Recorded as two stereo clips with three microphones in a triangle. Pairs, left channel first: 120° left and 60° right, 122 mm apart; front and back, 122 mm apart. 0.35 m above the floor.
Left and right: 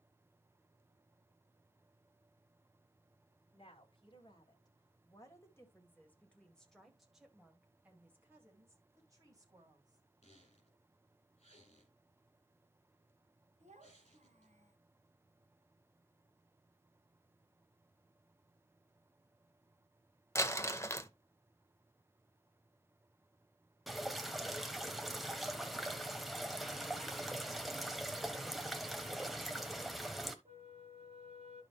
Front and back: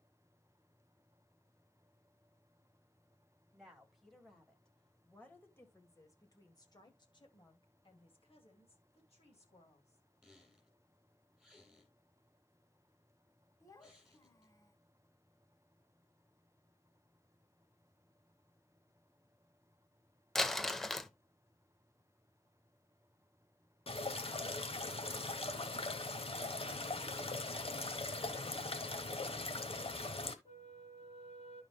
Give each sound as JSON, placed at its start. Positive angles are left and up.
{"t": 3.5, "sound": "a woman speaking", "azimuth_deg": 95, "distance_m": 2.5}
{"t": 10.2, "sound": "a squeak", "azimuth_deg": 90, "distance_m": 8.0}
{"t": 13.6, "sound": "a child speaking", "azimuth_deg": -60, "distance_m": 1.6}
{"t": 20.4, "sound": "crumpling", "azimuth_deg": 85, "distance_m": 0.8}
{"t": 23.9, "sound": "dripping", "azimuth_deg": 30, "distance_m": 1.0}
{"t": 30.4, "sound": "a flute", "azimuth_deg": -30, "distance_m": 0.7}